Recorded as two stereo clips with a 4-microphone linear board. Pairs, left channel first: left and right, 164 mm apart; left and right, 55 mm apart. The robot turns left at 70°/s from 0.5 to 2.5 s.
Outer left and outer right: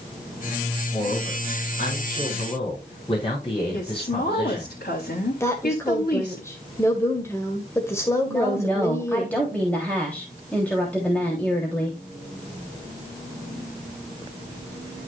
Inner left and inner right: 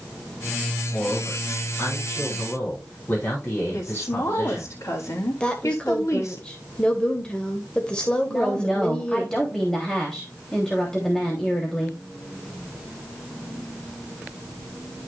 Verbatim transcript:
Moreover, I feel below without the aid His of this smallest proposition. cousin that is the least. No Boomtown, but the slow growth. No, no, I don't mean the hash, interrupted the man irritably.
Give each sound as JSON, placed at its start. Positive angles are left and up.
{"t": 0.9, "sound": "a man speaking", "azimuth_deg": 145, "distance_m": 5.5}
{"t": 3.7, "sound": "a woman speaking", "side_deg": 70, "distance_m": 3.0}
{"t": 5.4, "sound": "a woman speaking", "side_deg": 15, "distance_m": 1.9}
{"t": 8.3, "sound": "a woman speaking", "side_deg": 10, "distance_m": 3.0}